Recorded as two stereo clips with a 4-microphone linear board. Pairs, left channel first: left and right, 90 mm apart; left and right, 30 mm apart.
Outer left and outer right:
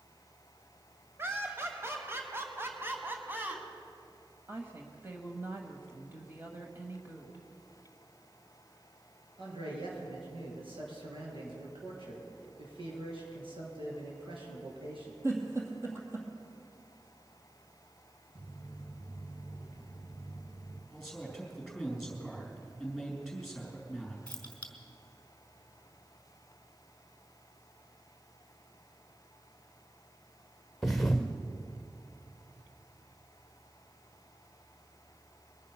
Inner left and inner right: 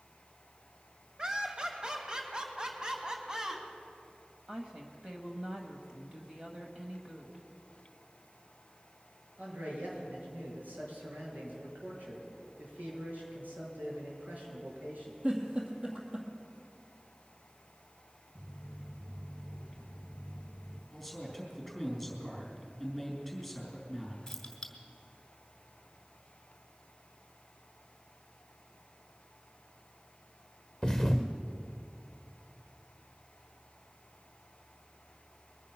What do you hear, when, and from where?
1.2 s laughter: 30° right (ahead or behind), 1.1 m; by 3.6 s 20° right (ahead or behind), 1.8 m
4.5 s a woman speaking: 25° right (ahead or behind), 1.3 m
9.4 s a man speaking: 75° right (ahead or behind), 5 m
15.2 s a giggle: 30° right (ahead or behind), 2 m
18.4 s footsteps: 85° right, 4 m; by 20.8 s 45° right (ahead or behind), 4 m
20.9 s a man speaking: centre (ahead or behind), 4 m
24.3 s keys jangling: 15° left (ahead or behind), 1.6 m
30.8 s a thud: 5° left (ahead or behind), 1.7 m